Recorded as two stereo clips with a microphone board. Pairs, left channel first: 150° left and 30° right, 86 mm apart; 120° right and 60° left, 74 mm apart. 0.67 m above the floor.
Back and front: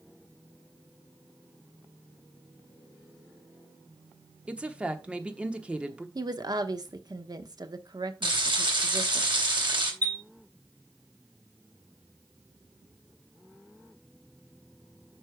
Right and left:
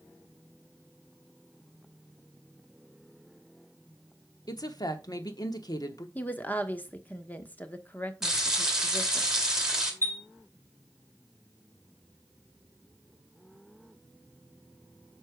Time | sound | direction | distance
4.5 | a woman speaking | 105° right | 1.1 m
6.2 | a woman speaking | 55° right | 1.1 m
8.2 | frying | 25° right | 2.5 m
10.0 | a chime | 70° right | 2.5 m